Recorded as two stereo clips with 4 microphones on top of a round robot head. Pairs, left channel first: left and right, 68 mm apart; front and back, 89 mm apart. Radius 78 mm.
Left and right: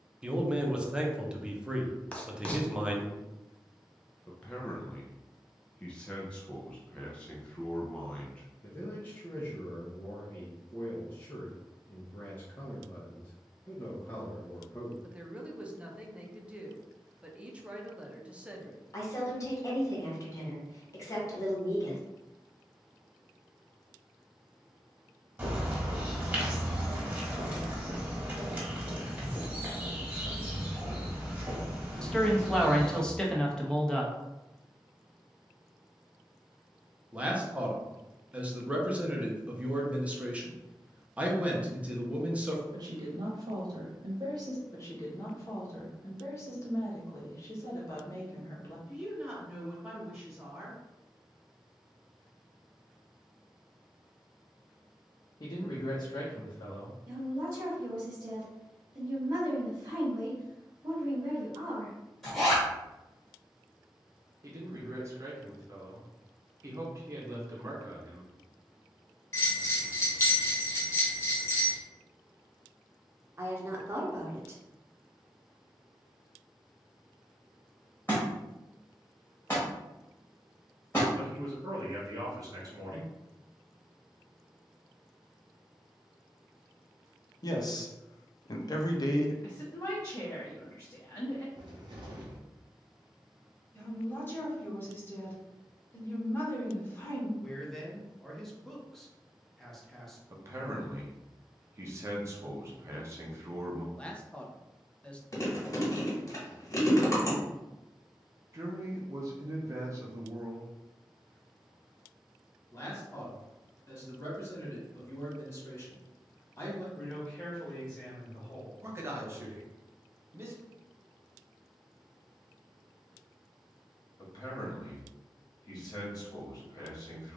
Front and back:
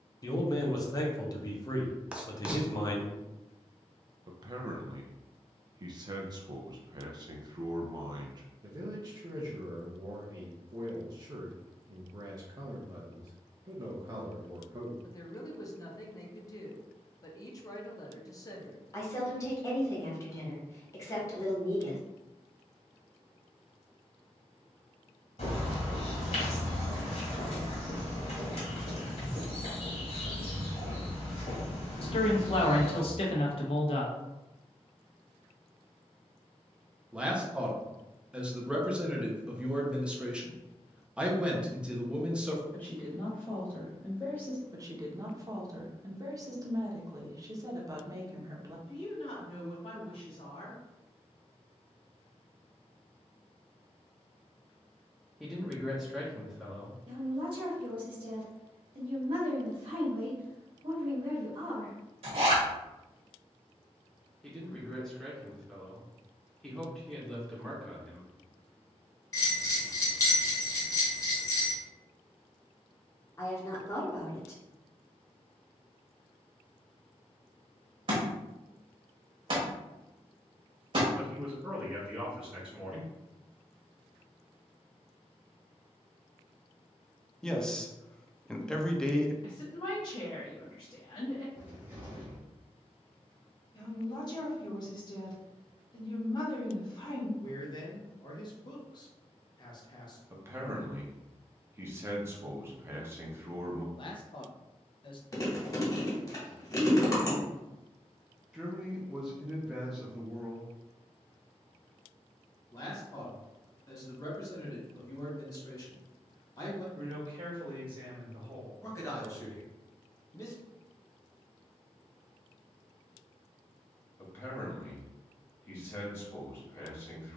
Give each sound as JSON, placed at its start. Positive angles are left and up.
{"t": 0.2, "sound": "a man speaking", "azimuth_deg": -20, "distance_m": 0.9}
{"t": 2.1, "sound": "writing", "azimuth_deg": 125, "distance_m": 0.8}
{"t": 4.3, "sound": "a man speaking", "azimuth_deg": 160, "distance_m": 0.5}
{"t": 8.6, "sound": "a man speaking", "azimuth_deg": 150, "distance_m": 0.7}
{"t": 15.0, "sound": "a woman speaking", "azimuth_deg": -25, "distance_m": 0.8}
{"t": 18.9, "sound": "a woman speaking", "azimuth_deg": 55, "distance_m": 1.7}
{"t": 25.4, "sound": "a bird", "azimuth_deg": -25, "distance_m": 1.3}
{"t": 32.0, "sound": "a man speaking", "azimuth_deg": 10, "distance_m": 1.0}
{"t": 37.1, "sound": "a man speaking", "azimuth_deg": -120, "distance_m": 0.8}
{"t": 42.7, "sound": "a woman speaking", "azimuth_deg": -70, "distance_m": 0.9}
{"t": 44.7, "sound": "a woman speaking", "azimuth_deg": 135, "distance_m": 1.1}
{"t": 48.9, "sound": "a woman speaking", "azimuth_deg": -5, "distance_m": 1.7}
{"t": 55.4, "sound": "a man speaking", "azimuth_deg": 90, "distance_m": 0.8}
{"t": 57.1, "sound": "a woman speaking", "azimuth_deg": -145, "distance_m": 1.2}
{"t": 62.2, "sound": "a zipper", "azimuth_deg": 175, "distance_m": 1.2}
{"t": 64.4, "sound": "a man speaking", "azimuth_deg": -80, "distance_m": 1.0}
{"t": 69.3, "sound": "a bell", "azimuth_deg": 50, "distance_m": 0.9}
{"t": 73.4, "sound": "a woman speaking", "azimuth_deg": -45, "distance_m": 1.0}
{"t": 78.1, "sound": "a thud", "azimuth_deg": 165, "distance_m": 1.0}
{"t": 81.2, "sound": "a man speaking", "azimuth_deg": -100, "distance_m": 1.0}
{"t": 87.4, "sound": "a man speaking", "azimuth_deg": 85, "distance_m": 0.8}
{"t": 89.4, "sound": "a woman speaking", "azimuth_deg": 45, "distance_m": 1.1}
{"t": 91.6, "sound": "a cupboard door", "azimuth_deg": -100, "distance_m": 0.6}
{"t": 93.8, "sound": "a woman speaking", "azimuth_deg": 35, "distance_m": 1.5}
{"t": 97.4, "sound": "a man speaking", "azimuth_deg": 5, "distance_m": 1.2}
{"t": 100.3, "sound": "a man speaking", "azimuth_deg": -125, "distance_m": 0.8}
{"t": 103.9, "sound": "a man speaking", "azimuth_deg": 15, "distance_m": 0.8}
{"t": 105.3, "sound": "chewing", "azimuth_deg": 50, "distance_m": 1.8}
{"t": 108.5, "sound": "a man speaking", "azimuth_deg": -95, "distance_m": 0.6}
{"t": 112.7, "sound": "a man speaking", "azimuth_deg": 40, "distance_m": 1.9}
{"t": 117.0, "sound": "a man speaking", "azimuth_deg": 160, "distance_m": 1.4}
{"t": 118.8, "sound": "a man speaking", "azimuth_deg": -50, "distance_m": 1.2}
{"t": 124.2, "sound": "a man speaking", "azimuth_deg": 60, "distance_m": 1.5}